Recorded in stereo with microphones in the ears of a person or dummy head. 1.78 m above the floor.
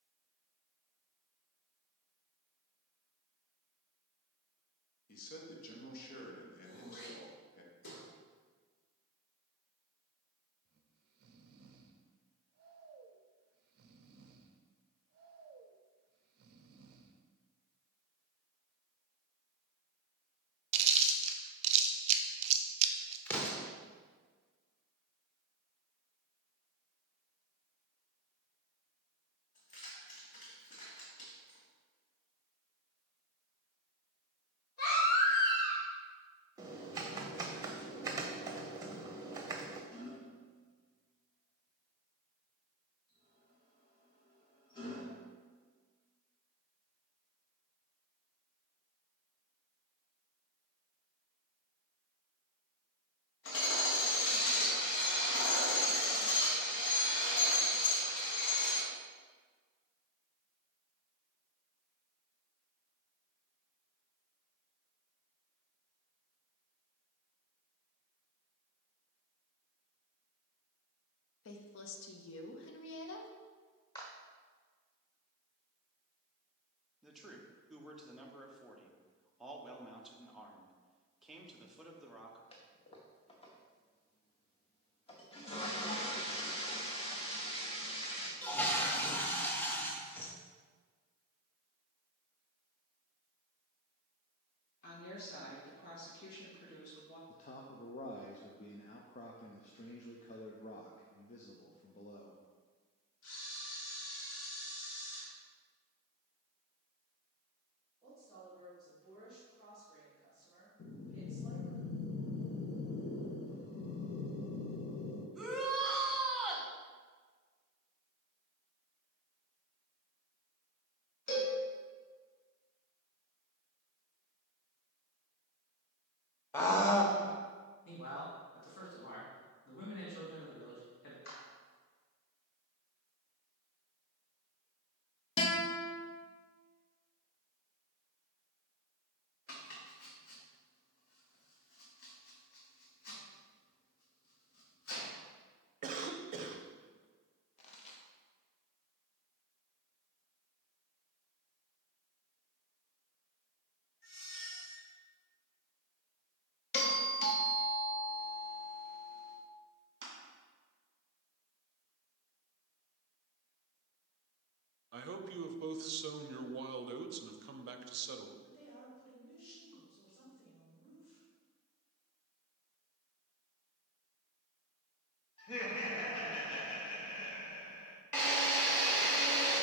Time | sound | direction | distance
5.1 | a man speaking | 55° left (ahead or behind) | 1.2 m
6.6 | throat clearing | 65° left (ahead or behind) | 1.7 m
10.7 | snoring | 60° right (ahead or behind) | 0.6 m
20.7 | chewing | 40° right (ahead or behind) | 0.5 m
23.3 | an explosion | 10° left (ahead or behind) | 0.7 m
29.6 | keys jangling | 50° left (ahead or behind) | 1.7 m
34.8 | a baby crying | 60° left (ahead or behind) | 2.5 m
36.6 | typing on a keyboard | 20° right (ahead or behind) | 0.6 m
39.9 | hammering | 30° left (ahead or behind) | 2.5 m
53.5 | hammering | 75° left (ahead or behind) | 1.4 m
71.5 | a woman speaking | 85° left | 0.7 m
74.0 | a clap | 20° left (ahead or behind) | 1.2 m
77.0 | a man speaking | centre (ahead or behind) | 0.9 m
82.5 | a toilet flushing | 30° left (ahead or behind) | 0.7 m
88.4 | a toilet flushing | 10° left (ahead or behind) | 0.6 m
94.8 | a woman speaking | 60° left (ahead or behind) | 1.7 m
97.3 | a man speaking | 45° left (ahead or behind) | 0.6 m
103.2 | a camera shutter | 80° left | 2.0 m
108.0 | a woman speaking | centre (ahead or behind) | 2 m
110.8 | breathing | 60° left (ahead or behind) | 0.8 m
115.3 | a shout | 5° right (ahead or behind) | 1.0 m
121.3 | a cowbell | 65° left (ahead or behind) | 1.9 m
126.5 | a scream | 10° left (ahead or behind) | 0.9 m
127.8 | a man speaking | 65° left (ahead or behind) | 1.8 m
131.2 | a clap | 70° left (ahead or behind) | 2 m
135.4 | a guitar | 35° left (ahead or behind) | 0.9 m
139.5 | chopping | 60° left (ahead or behind) | 1.3 m
145.8 | a cough | 50° right (ahead or behind) | 0.5 m
147.6 | a pop | 40° left (ahead or behind) | 0.8 m
154.0 | a squeak | 50° left (ahead or behind) | 1.4 m
156.7 | a doorbell | 50° left (ahead or behind) | 0.8 m
160.0 | crushing | 30° right (ahead or behind) | 2.5 m
164.9 | a man speaking | 65° right (ahead or behind) | 0.6 m
168.4 | a woman speaking | 60° left (ahead or behind) | 2.5 m
175.4 | laughter | 35° left (ahead or behind) | 1.6 m
178.1 | a drill | 10° left (ahead or behind) | 1.1 m